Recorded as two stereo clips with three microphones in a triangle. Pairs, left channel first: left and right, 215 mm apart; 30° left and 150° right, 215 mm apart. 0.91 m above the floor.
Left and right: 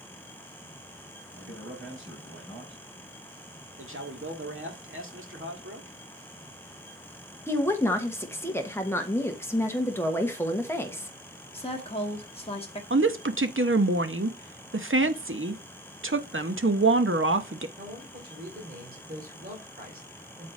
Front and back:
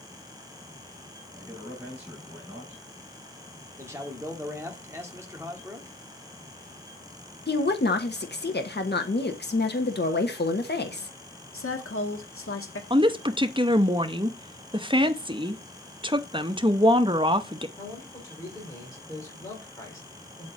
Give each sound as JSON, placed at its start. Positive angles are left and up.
{"t": 1.4, "sound": "a man speaking", "azimuth_deg": -70, "distance_m": 6.0}
{"t": 3.8, "sound": "a man speaking", "azimuth_deg": -70, "distance_m": 1.8}
{"t": 7.5, "sound": "a woman speaking", "azimuth_deg": 15, "distance_m": 1.1}
{"t": 11.5, "sound": "a woman speaking", "azimuth_deg": 30, "distance_m": 1.4}
{"t": 12.9, "sound": "a woman speaking", "azimuth_deg": -80, "distance_m": 0.8}
{"t": 17.8, "sound": "a man speaking", "azimuth_deg": -45, "distance_m": 2.5}